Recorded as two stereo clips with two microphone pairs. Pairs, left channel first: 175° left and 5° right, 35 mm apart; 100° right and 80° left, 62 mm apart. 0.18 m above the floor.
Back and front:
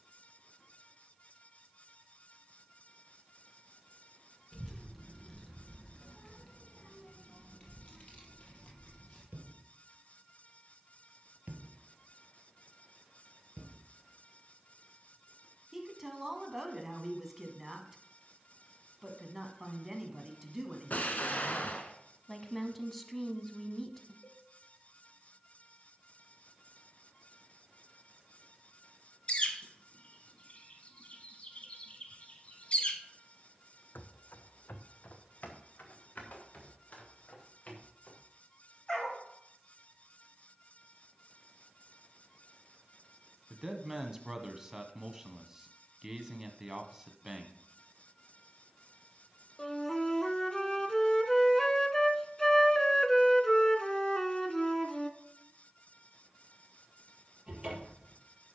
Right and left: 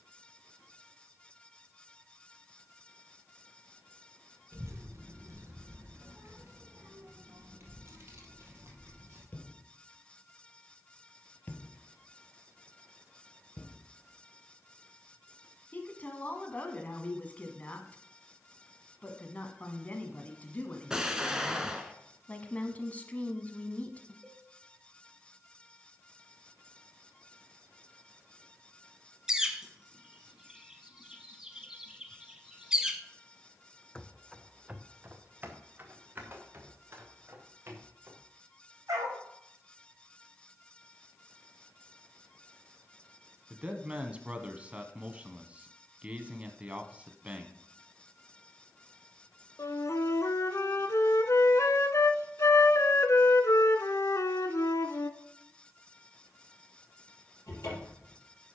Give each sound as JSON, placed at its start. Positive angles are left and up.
{"t": 4.5, "sound": "a child speaking", "azimuth_deg": 85, "distance_m": 1.4}
{"t": 9.3, "sound": "a thud", "azimuth_deg": -40, "distance_m": 1.2}
{"t": 15.7, "sound": "a woman speaking", "azimuth_deg": -75, "distance_m": 1.3}
{"t": 20.9, "sound": "an explosion", "azimuth_deg": 155, "distance_m": 1.2}
{"t": 22.3, "sound": "a woman speaking", "azimuth_deg": -100, "distance_m": 1.0}
{"t": 24.2, "sound": "a cowbell", "azimuth_deg": 150, "distance_m": 2.0}
{"t": 29.3, "sound": "a bird", "azimuth_deg": 150, "distance_m": 1.1}
{"t": 34.0, "sound": "running footsteps", "azimuth_deg": -175, "distance_m": 0.6}
{"t": 38.9, "sound": "a dog barking", "azimuth_deg": 105, "distance_m": 4.5}
{"t": 43.5, "sound": "a man speaking", "azimuth_deg": 50, "distance_m": 1.1}
{"t": 49.6, "sound": "a flute", "azimuth_deg": -110, "distance_m": 0.7}
{"t": 57.5, "sound": "a cupboard door", "azimuth_deg": -75, "distance_m": 4.0}